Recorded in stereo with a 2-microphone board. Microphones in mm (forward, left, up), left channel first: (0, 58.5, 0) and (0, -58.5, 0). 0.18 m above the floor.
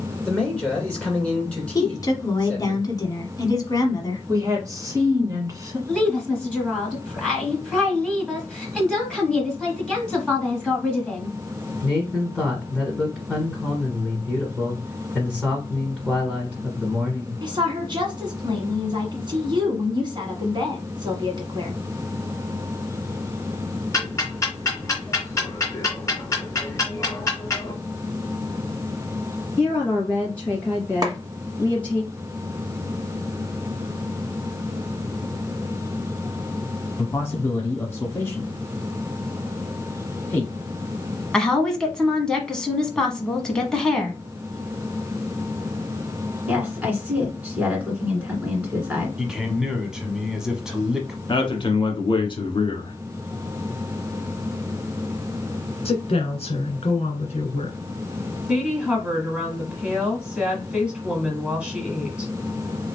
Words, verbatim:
The Major is coming in to tea. Keith took Lloyd Seven. down to dinner, and his grandmother. We had seen and felt... Leave us, Mister Gerard. Pray, pray leave us. And don't come near this place again till Father has got rid of him. Nathan thought that it looked uncommonly beautiful in the softening twilight of the morning. I saw her just as plainly as I could see you when you sat up in bed, Sylvia declared. Here on our red trachyte bed, we obtain... the possibility of sulfation. eight. I always get some on deck as soon as possible to get the hair. Yes, I see it, she added, looking intently into his eyes. He came nearer to me as if to lick me. Atherton led the way to the rear. Sit down, sir, and go on with your work. Sadie hovered around the pale, sad-faced woman while she ate.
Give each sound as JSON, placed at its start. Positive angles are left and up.
{"t": 0.2, "sound": "a man speaking", "side_deg": 10, "distance_m": 2.0}
{"t": 1.8, "sound": "a woman speaking", "side_deg": 30, "distance_m": 1.2}
{"t": 4.3, "sound": "a woman speaking", "side_deg": -30, "distance_m": 1.6}
{"t": 5.9, "sound": "a woman speaking", "side_deg": -5, "distance_m": 1.8}
{"t": 11.8, "sound": "a man speaking", "side_deg": -5, "distance_m": 1.1}
{"t": 17.4, "sound": "a woman speaking", "side_deg": -40, "distance_m": 1.5}
{"t": 23.9, "sound": "ticking", "side_deg": 25, "distance_m": 2.5}
{"t": 29.6, "sound": "a woman speaking", "side_deg": 10, "distance_m": 1.4}
{"t": 31.0, "sound": "a clap", "side_deg": -35, "distance_m": 1.3}
{"t": 37.0, "sound": "a man speaking", "side_deg": 20, "distance_m": 1.0}
{"t": 41.3, "sound": "a woman speaking", "side_deg": 5, "distance_m": 1.1}
{"t": 46.5, "sound": "a woman speaking", "side_deg": -10, "distance_m": 1.6}
{"t": 49.2, "sound": "a man speaking", "side_deg": -5, "distance_m": 1.0}
{"t": 51.3, "sound": "a man speaking", "side_deg": 45, "distance_m": 1.4}
{"t": 55.9, "sound": "a woman speaking", "side_deg": 55, "distance_m": 1.9}
{"t": 58.5, "sound": "a woman speaking", "side_deg": -10, "distance_m": 1.6}